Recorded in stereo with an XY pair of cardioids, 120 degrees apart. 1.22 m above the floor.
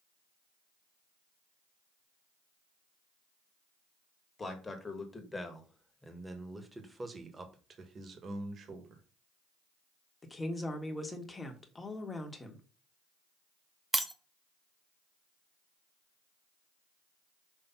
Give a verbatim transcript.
Black Doctor looked at Dal, and then lifted Fuzzy up to his own shoulder. The king's army was encamped all around him.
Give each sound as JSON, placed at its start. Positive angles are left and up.
{"t": 4.4, "sound": "a man speaking", "azimuth_deg": 20, "distance_m": 2.0}
{"t": 10.2, "sound": "a woman speaking", "azimuth_deg": 15, "distance_m": 1.6}
{"t": 13.9, "sound": "breaking glass", "azimuth_deg": -10, "distance_m": 0.8}